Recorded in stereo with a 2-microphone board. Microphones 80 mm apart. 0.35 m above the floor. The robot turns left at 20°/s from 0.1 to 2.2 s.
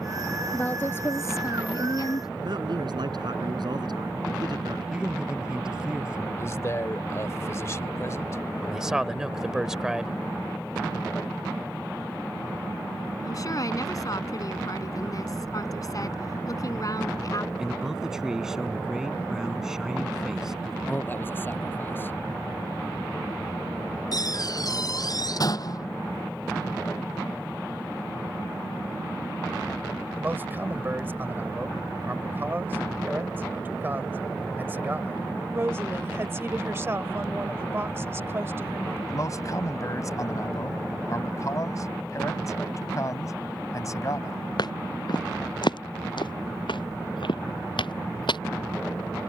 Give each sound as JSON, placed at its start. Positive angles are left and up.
{"t": 0.5, "sound": "a woman speaking", "azimuth_deg": 160}
{"t": 2.4, "sound": "a man speaking", "side_deg": -65}
{"t": 4.9, "sound": "a man speaking", "side_deg": -10}
{"t": 6.4, "sound": "a man speaking", "side_deg": 35}
{"t": 8.6, "sound": "a man speaking", "side_deg": -10}
{"t": 13.2, "sound": "a woman speaking", "side_deg": 45}
{"t": 17.6, "sound": "a man speaking", "side_deg": -5}
{"t": 20.9, "sound": "a man speaking", "side_deg": 25}
{"t": 24.1, "sound": "a door slam", "side_deg": 50}
{"t": 30.1, "sound": "a man speaking", "side_deg": -25}
{"t": 35.5, "sound": "a woman speaking", "side_deg": -30}
{"t": 39.1, "sound": "a man speaking", "side_deg": 45}
{"t": 44.6, "sound": "footsteps", "side_deg": 60}